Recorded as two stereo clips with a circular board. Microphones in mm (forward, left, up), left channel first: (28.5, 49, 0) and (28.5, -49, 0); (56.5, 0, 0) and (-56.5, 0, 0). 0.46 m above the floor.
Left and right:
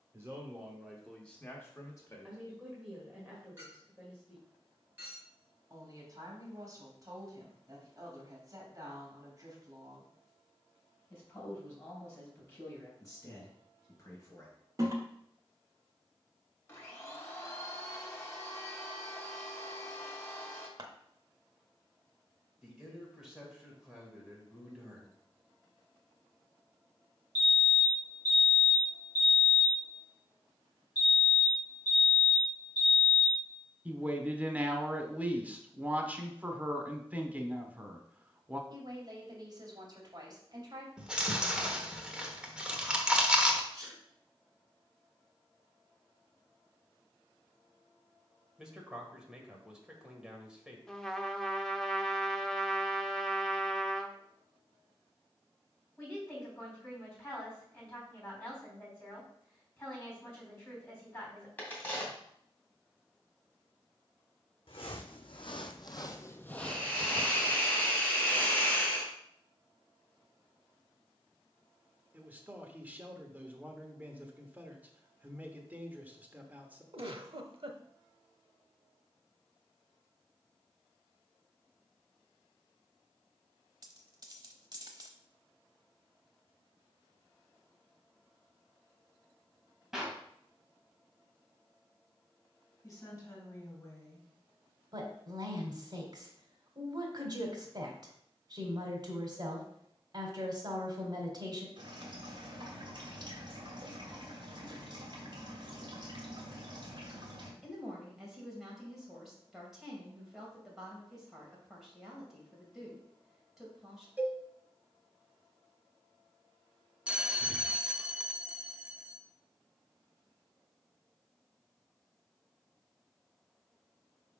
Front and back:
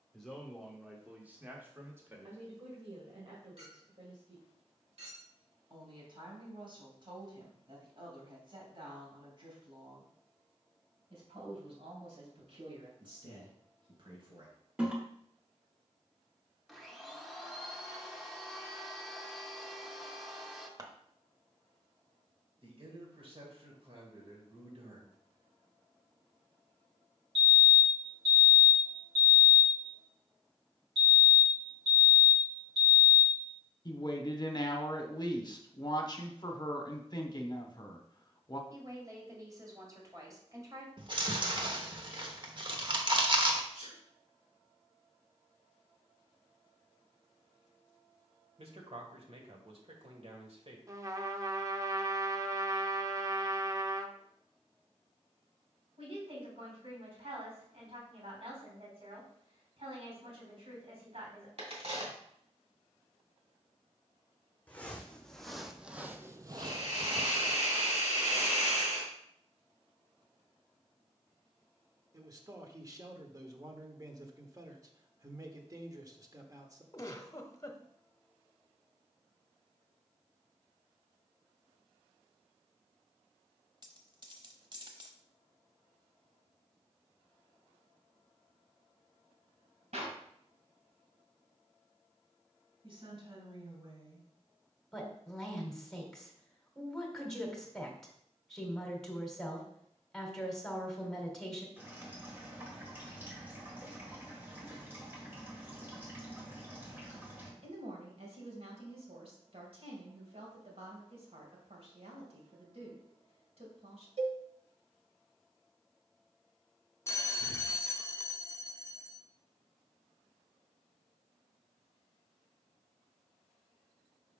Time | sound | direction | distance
0.1 | a man speaking | 80° right | 1.2 m
2.2 | a woman speaking | 165° right | 1.8 m
3.6 | a clink | 160° right | 3 m
5.7 | a woman speaking | 140° right | 3 m
11.1 | a man speaking | 160° left | 3.5 m
13.0 | a man speaking | 145° left | 3.5 m
14.8 | a toilet flushing | 105° right | 1.1 m
16.7 | a blender | 95° left | 1.1 m
20.8 | scissors | 130° right | 0.9 m
22.6 | a man speaking | 175° right | 2 m
27.4 | a fire alarm | 155° right | 3 m
33.9 | a woman speaking | 25° right | 0.9 m
38.7 | a woman speaking | 125° right | 2 m
41.0 | chewing | 165° right | 0.9 m
43.7 | a sneeze | 175° left | 3 m
48.6 | a man speaking | 170° right | 1.6 m
50.9 | a trumpet | 170° left | 0.6 m
56.0 | a woman speaking | 155° left | 4 m
61.6 | a crack | 160° left | 2.5 m
64.7 | footsteps | 75° left | 1.1 m
66.6 | a hiss | 160° left | 2.5 m
72.1 | a man speaking | 150° right | 1.0 m
76.9 | a giggle | 60° right | 0.7 m
83.8 | a dropped coin | 135° right | 0.8 m
89.9 | a clap | 175° right | 1.9 m
92.8 | a woman speaking | 145° left | 3 m
94.9 | a woman speaking | 85° right | 1.7 m
101.8 | dripping | 110° right | 1.8 m
107.6 | a woman speaking | 175° right | 2 m
114.2 | a cowbell | 160° right | 0.9 m
117.1 | a bell | 30° right | 0.5 m